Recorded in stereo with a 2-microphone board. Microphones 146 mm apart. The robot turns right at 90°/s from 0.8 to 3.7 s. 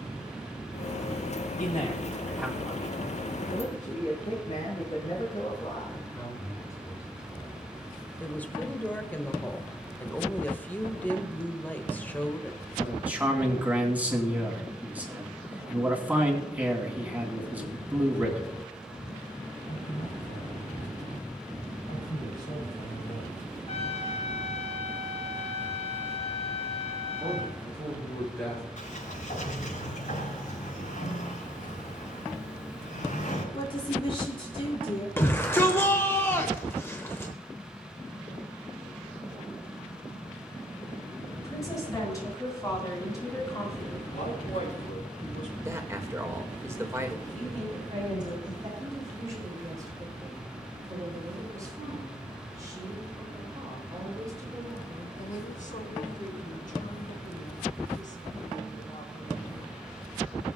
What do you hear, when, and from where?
1.6 s a man speaking: 115° left, 1.8 m; by 3.4 s 85° right, 1.8 m
3.5 s a man speaking: 60° left (ahead or behind), 3.5 m; by 6.1 s 45° left (ahead or behind), 3.5 m
6.0 s a man speaking: 25° left (ahead or behind), 3.5 m
8.2 s a woman speaking: 10° left (ahead or behind), 1.3 m
12.8 s a man speaking: 10° right (ahead or behind), 2.5 m
19.7 s a man speaking: 75° left (ahead or behind), 5.5 m
23.7 s a trumpet: 45° left (ahead or behind), 1.9 m
27.2 s a man speaking: 5° left (ahead or behind), 5 m
28.8 s a sliding door: 60° left (ahead or behind), 5.5 m
33.5 s a woman speaking: 35° left (ahead or behind), 4.5 m
35.2 s a shout: 15° left (ahead or behind), 1.0 m
41.4 s a woman speaking: 25° left (ahead or behind), 5 m
44.1 s a man speaking: 60° left (ahead or behind), 4.5 m
45.6 s a man speaking: 20° right (ahead or behind), 1.3 m
47.2 s a woman speaking: 35° right (ahead or behind), 4.5 m
48.8 s a woman speaking: 25° right (ahead or behind), 6 m
55.2 s a woman speaking: 60° left (ahead or behind), 2 m